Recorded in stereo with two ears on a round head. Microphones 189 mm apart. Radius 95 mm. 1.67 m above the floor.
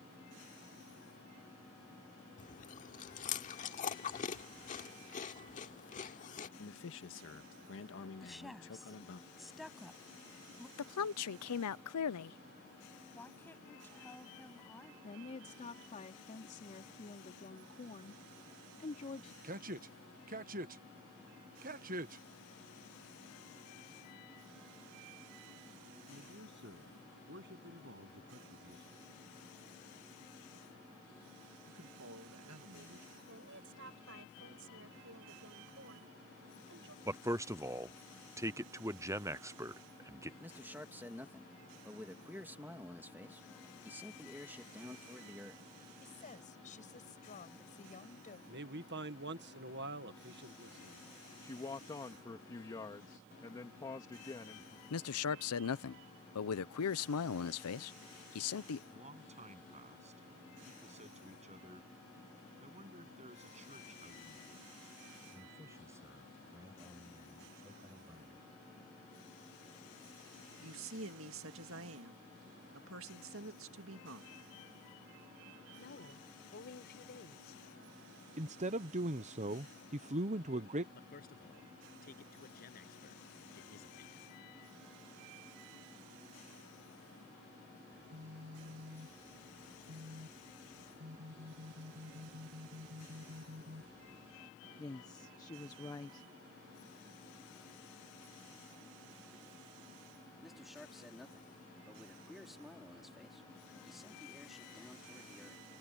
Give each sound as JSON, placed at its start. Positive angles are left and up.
{"t": 2.4, "sound": "chewing", "side_deg": 35}
{"t": 6.6, "sound": "a man speaking", "side_deg": 65}
{"t": 8.2, "sound": "a woman speaking", "side_deg": 0}
{"t": 10.8, "sound": "a woman speaking", "side_deg": 85}
{"t": 13.2, "sound": "a woman speaking", "side_deg": 10}
{"t": 15.0, "sound": "a woman speaking", "side_deg": 35}
{"t": 19.4, "sound": "a man speaking", "side_deg": -40}
{"t": 26.1, "sound": "a man speaking", "side_deg": -55}
{"t": 31.7, "sound": "a man speaking", "side_deg": -80}
{"t": 33.3, "sound": "a woman speaking", "side_deg": -65}
{"t": 37.0, "sound": "a man speaking", "side_deg": -15}
{"t": 40.4, "sound": "a man speaking", "side_deg": -10}
{"t": 46.0, "sound": "a woman speaking", "side_deg": 35}
{"t": 48.5, "sound": "a man speaking", "side_deg": -55}
{"t": 51.4, "sound": "a man speaking", "side_deg": 20}
{"t": 54.9, "sound": "a man speaking", "side_deg": 80}
{"t": 58.9, "sound": "a man speaking", "side_deg": -35}
{"t": 65.3, "sound": "a man speaking", "side_deg": -15}
{"t": 70.6, "sound": "a woman speaking", "side_deg": -70}
{"t": 75.8, "sound": "a woman speaking", "side_deg": 50}
{"t": 78.4, "sound": "a man speaking", "side_deg": -35}
{"t": 80.9, "sound": "a man speaking", "side_deg": 45}
{"t": 87.9, "sound": "a phone buzzing", "side_deg": -50}
{"t": 94.8, "sound": "a woman speaking", "side_deg": 20}
{"t": 100.4, "sound": "a man speaking", "side_deg": 0}